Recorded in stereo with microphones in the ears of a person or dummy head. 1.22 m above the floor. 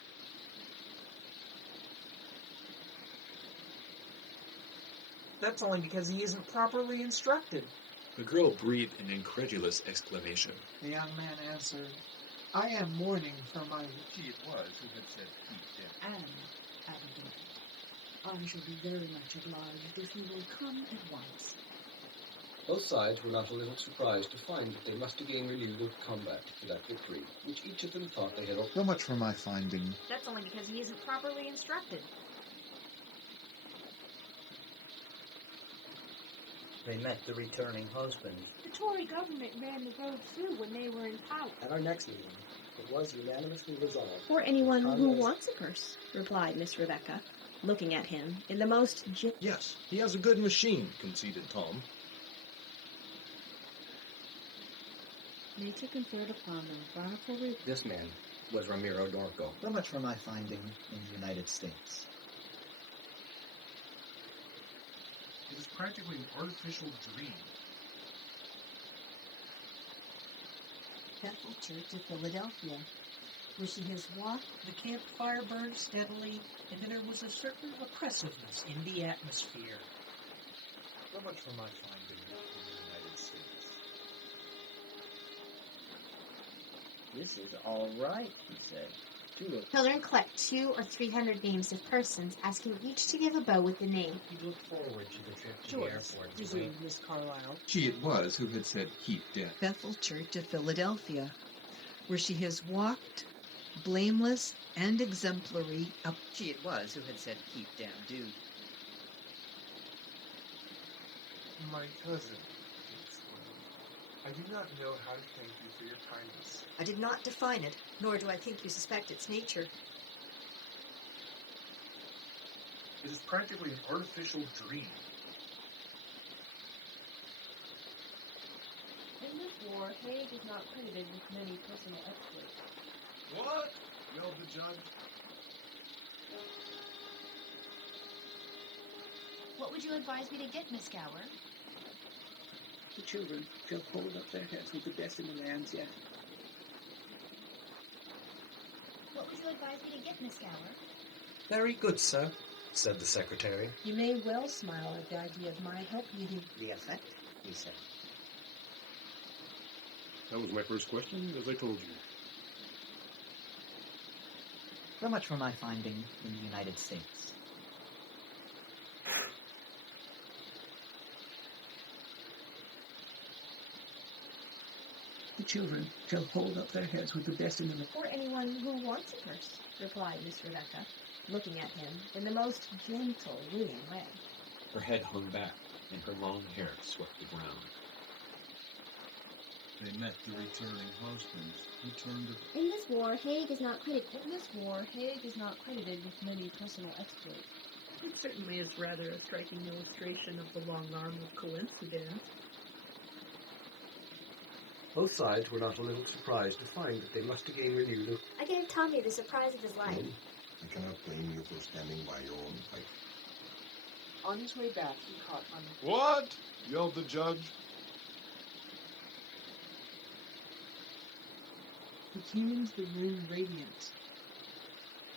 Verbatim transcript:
That's only because he isn't properly instructed. The girl breathed an incredulous exclamation. The young man answered, I am mourning for my... She it was who had said peace. And, added Dorothy, I shall be very much obliged if you will come at once. Both sides were not a little surprised to find that they must again renew the combat for that victory, which each of them thought they had... So much for my finding. That's only because he isn't properly instructed. They met the returning husband. The Tory government ran the road through when they were in power. At our next meeting, it was unanimously resolved... For anyone who wants a curse, replied Miss Rebecca, looking at him in the most... Gi- yes, he has a good machine, conceded Tom. Nature conferred upon them wonderful re- This man was Ramiro Dorco. So much for my finding in the United States. It is practically an artificial dream. Bethel Church of Philadelphia, where she has walked, the campfire burned steadily, and there was a certain oppressiveness in the atmosphere. So much for my finding in the United States. This is all right, he said. Children collect two or three hundred names of persons, asking each to give a bow with the name. He looked forward to the trip to George, the airport. Resumed Miss Carlyle. She it was who had said, keep death. Bethel Church of Philadelphia, where she has walked, blameless and exemplary, up. She it was who had said, keep damn dude. My cousin, he exclaimed, I do not know how to thank you for your kindness. I did not define it, nor do I think you suspect its nature. It is practically an artificial dream. In this war, Haig is not credited with many personal exploits. What? yelled the judge. What would you advise me to get, Miss Gower? The children shall hold up their heads with the best in the lands yet. What would you advise me to get, Miss Gower? Very good, sir, said the secretary. You may well smile at the idea of my help needing the effect, he said. That was my first question, as I told you. So much for my finding in the United States. The children shall hold up their heads with the best in them. For anyone who wants a curse, replied Miss Rebecca, looking at him in the most gentle, winning way. Her head hung back, and her long hair swept the ground. They met the returning husbands, who turned to... In this war, Haig is not credited. In this war, Haig is not credited with many personal exploits. It certainly is rather a striking illustration of the long arm of coincidence. Both sides were not a little surprised to find that they must again renew the... I gave Tommy the surprise of his life. I cannot blame you for standing by your own fight. On his way back, he caught on... What? Yelled the judge. He came into the room radiant.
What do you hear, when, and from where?
5.4 s a woman speaking: 20° right (ahead or behind), 1.2 m
8.2 s a man speaking: 40° left (ahead or behind), 0.8 m
10.8 s a woman speaking: 25° right (ahead or behind), 1.4 m
14.1 s a woman speaking: 5° left (ahead or behind), 1.4 m
16.0 s a woman speaking: 45° right (ahead or behind), 0.8 m
22.7 s a man speaking: 30° right (ahead or behind), 1.5 m
28.8 s a man speaking: 20° left (ahead or behind), 0.6 m
30.1 s a woman speaking: 10° left (ahead or behind), 0.9 m
36.9 s a man speaking: 10° right (ahead or behind), 1.6 m
38.6 s a woman speaking: 5° right (ahead or behind), 0.6 m
41.6 s a man speaking: 60° left (ahead or behind), 0.8 m
44.3 s a woman speaking: 40° left (ahead or behind), 0.6 m
49.4 s a man speaking: 30° left (ahead or behind), 0.8 m
55.6 s a woman speaking: 35° right (ahead or behind), 0.5 m
57.6 s a man speaking: 40° right (ahead or behind), 0.6 m
59.6 s a man speaking: 25° right (ahead or behind), 1.2 m
65.5 s a man speaking: centre (ahead or behind), 1.8 m
71.2 s a woman speaking: 25° left (ahead or behind), 0.8 m
74.6 s a man speaking: 40° right (ahead or behind), 0.9 m
81.1 s a man speaking: 15° right (ahead or behind), 1.6 m
87.1 s a man speaking: 10° right (ahead or behind), 0.9 m
89.7 s a woman speaking: 70° left (ahead or behind), 0.6 m
94.3 s a man speaking: 45° right (ahead or behind), 1.6 m
95.7 s a woman speaking: 30° right (ahead or behind), 0.5 m
97.7 s a woman speaking: 25° left (ahead or behind), 1.1 m
99.6 s a woman speaking: 5° right (ahead or behind), 0.5 m
106.3 s a woman speaking: centre (ahead or behind), 0.7 m
111.6 s a man speaking: 30° right (ahead or behind), 0.8 m
116.8 s a woman speaking: 80° left, 0.8 m
123.0 s a man speaking: 20° right (ahead or behind), 1.5 m
129.2 s a woman speaking: centre (ahead or behind), 1.4 m
133.3 s a man speaking: 55° right (ahead or behind), 1.4 m
139.6 s a woman speaking: centre (ahead or behind), 0.9 m
143.0 s a man speaking: 40° left (ahead or behind), 0.7 m
149.1 s a woman speaking: 45° left (ahead or behind), 0.8 m
151.5 s a man speaking: 50° left (ahead or behind), 0.8 m
153.8 s a woman speaking: 5° right (ahead or behind), 1.7 m
156.6 s a man speaking: 25° right (ahead or behind), 1.3 m
160.3 s a man speaking: 40° right (ahead or behind), 0.5 m
165.0 s a man speaking: 5° right (ahead or behind), 0.8 m
169.1 s breathing: 15° right (ahead or behind), 0.6 m
175.4 s a man speaking: 55° right (ahead or behind), 1.2 m
177.9 s a woman speaking: 15° left (ahead or behind), 1.2 m
184.7 s a man speaking: 45° left (ahead or behind), 0.7 m
189.8 s a man speaking: 45° right (ahead or behind), 1.7 m
192.5 s a woman speaking: 30° left (ahead or behind), 0.6 m
194.1 s a woman speaking: 20° left (ahead or behind), 1.1 m
198.0 s a woman speaking: 10° right (ahead or behind), 0.7 m
204.9 s a man speaking: 10° right (ahead or behind), 1.1 m
208.4 s a woman speaking: 65° left (ahead or behind), 0.8 m
209.8 s a man speaking: 25° right (ahead or behind), 1.4 m
214.2 s a woman speaking: 30° right (ahead or behind), 1.7 m
215.8 s a man speaking: centre (ahead or behind), 0.7 m
222.1 s a woman speaking: 30° right (ahead or behind), 0.6 m